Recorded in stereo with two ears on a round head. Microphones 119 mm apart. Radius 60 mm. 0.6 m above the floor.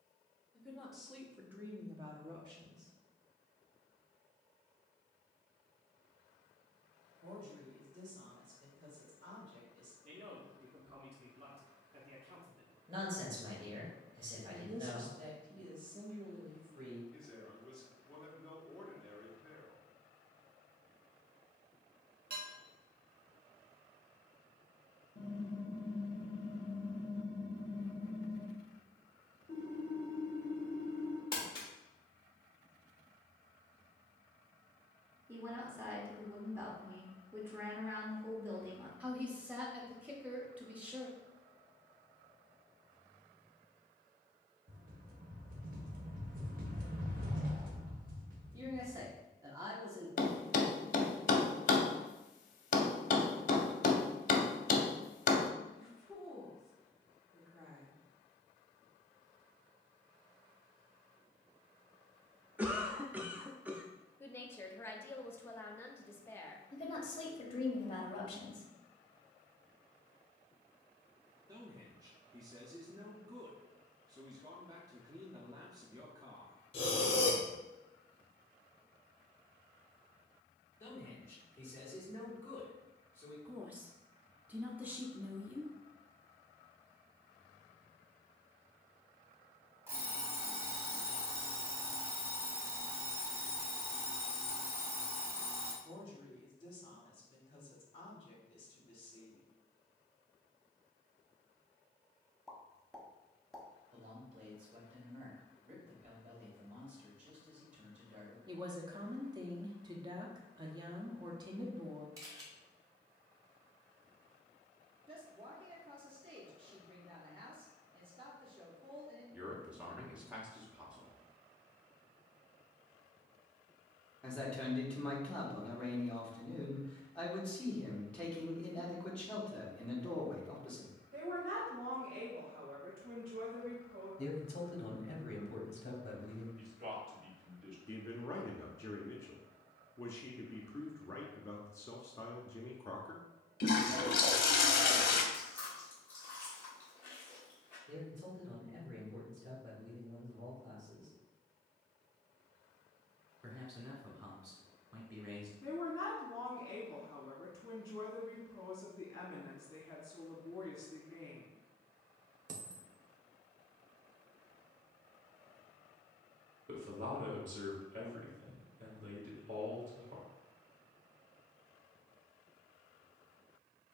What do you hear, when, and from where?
0.5 s a woman speaking: 5° left (ahead or behind), 1.7 m; by 2.9 s 25° right (ahead or behind), 1.3 m
7.2 s a woman speaking: 65° right (ahead or behind), 2 m
10.1 s a man speaking: 45° right (ahead or behind), 1.2 m
12.9 s a man speaking: 35° right (ahead or behind), 2.0 m
14.3 s a woman speaking: 70° right (ahead or behind), 1.6 m
17.1 s a man speaking: 5° left (ahead or behind), 1.3 m
22.3 s dishes clattering: 75° right (ahead or behind), 1.3 m
25.1 s typing on a keyboard: 55° left (ahead or behind), 1.9 m
31.3 s crumpling: 35° left (ahead or behind), 1.5 m
35.3 s a woman speaking: 15° right (ahead or behind), 1.0 m
39.0 s a woman speaking: 10° right (ahead or behind), 0.8 m
44.7 s a rattle: 75° right (ahead or behind), 0.8 m
48.5 s a man speaking: 25° right (ahead or behind), 0.9 m
50.2 s a thud: 65° left (ahead or behind), 0.6 m
55.7 s a woman speaking: centre (ahead or behind), 1.2 m
62.6 s a cough: 10° right (ahead or behind), 0.5 m
64.2 s a woman speaking: 15° left (ahead or behind), 0.6 m
66.7 s a woman speaking: 35° left (ahead or behind), 1.0 m
71.5 s a man speaking: 25° right (ahead or behind), 0.8 m
76.7 s breathing: 45° left (ahead or behind), 1.1 m
80.8 s a man speaking: 20° left (ahead or behind), 1.8 m
83.5 s a woman speaking: 10° right (ahead or behind), 0.6 m
89.9 s an alarm clock: 20° right (ahead or behind), 1.4 m
95.8 s a woman speaking: 40° left (ahead or behind), 1.7 m
102.5 s a pop: centre (ahead or behind), 0.8 m
103.9 s a man speaking: 55° right (ahead or behind), 2 m
108.5 s a woman speaking: 30° right (ahead or behind), 0.8 m
112.2 s a camera shutter: 25° right (ahead or behind), 1.1 m
115.1 s a woman speaking: 40° right (ahead or behind), 1.3 m
119.3 s a man speaking: 10° right (ahead or behind), 1.0 m
124.2 s a man speaking: 10° left (ahead or behind), 1.2 m
131.1 s a woman speaking: 75° right (ahead or behind), 1.7 m
134.2 s a man speaking: 50° left (ahead or behind), 1.3 m
136.6 s a man speaking: 75° right (ahead or behind), 2 m
137.9 s a man speaking: 20° left (ahead or behind), 0.6 m
143.6 s a toilet flushing: 85° left, 0.8 m
145.3 s chewing: 15° left (ahead or behind), 1.6 m
147.9 s a man speaking: 65° right (ahead or behind), 1.6 m
153.4 s a man speaking: 25° right (ahead or behind), 1.3 m
155.6 s a woman speaking: 25° left (ahead or behind), 1.1 m
162.5 s a dropped coin: 65° right (ahead or behind), 0.6 m
166.7 s a man speaking: 65° right (ahead or behind), 1.5 m